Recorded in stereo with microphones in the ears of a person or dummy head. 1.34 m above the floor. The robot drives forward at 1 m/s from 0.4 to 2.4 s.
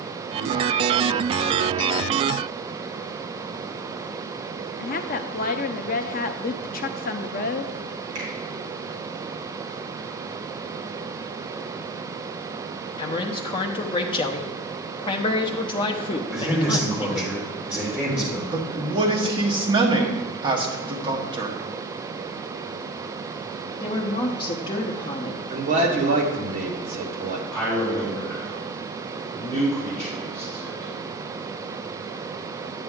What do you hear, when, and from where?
4.8 s a woman speaking: 40° left (ahead or behind), 0.5 m
8.2 s a finger snap: 70° right (ahead or behind), 3.5 m
13.0 s a man speaking: 25° left (ahead or behind), 0.8 m
16.3 s a man speaking: 5° right (ahead or behind), 3.5 m
18.5 s a man speaking: 25° right (ahead or behind), 1.4 m
23.8 s a woman speaking: 25° left (ahead or behind), 1.1 m
25.5 s a man speaking: 45° right (ahead or behind), 1.7 m
27.5 s a man speaking: 10° left (ahead or behind), 4 m